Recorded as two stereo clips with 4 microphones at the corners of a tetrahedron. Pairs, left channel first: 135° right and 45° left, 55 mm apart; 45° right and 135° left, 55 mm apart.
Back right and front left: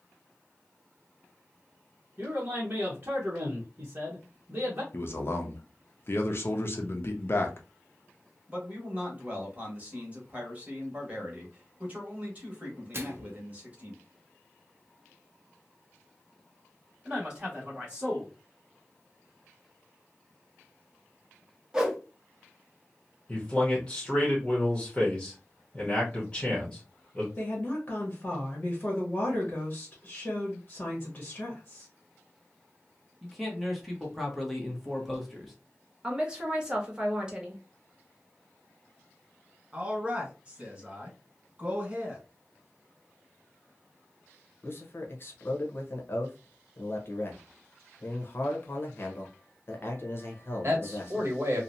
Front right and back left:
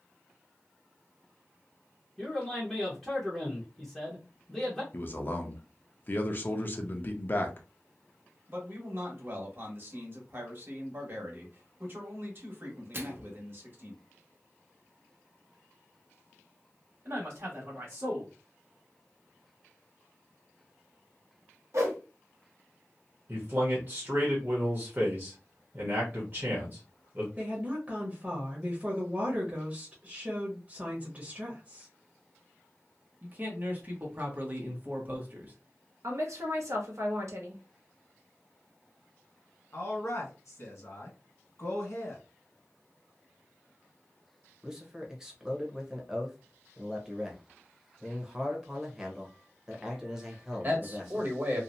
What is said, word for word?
You remind me of Tartarin, he said. The advent. He was alone. The other soldiers had been beaten back. But we will not dwell upon the scenes of piracy and barbarity, which are only too frequently met with in the sixteenth. And I must have that on my soul. He flung it straight at Whittle's face, an act of chance. They had not gone far before the water ghost showed signs of distress. You can't nurse people properly in four posters. I'll mix for myself if I want any. All right, says I. Go ahead. Lucifer exploded with an oath and leapt erect, leaning hard upon the handle that acted as a helm. That's a sporty way of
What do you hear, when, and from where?
2.2 s a man speaking: 45° left, 0.9 m
4.9 s a man speaking: 95° right, 0.6 m
8.5 s a man speaking: 100° left, 1.2 m
12.9 s a microwave: 90° left, 0.5 m
17.1 s a man speaking: 110° left, 1.1 m
21.7 s a whoosh: 120° left, 0.8 m
23.3 s a man speaking: 170° left, 1.0 m
27.4 s a woman speaking: straight behind, 1.0 m
33.2 s a man speaking: 135° left, 0.8 m
36.0 s a woman speaking: 120° left, 0.9 m
39.7 s a man speaking: 20° right, 1.5 m
44.6 s a man speaking: 145° right, 0.8 m
50.6 s a man speaking: 85° left, 1.2 m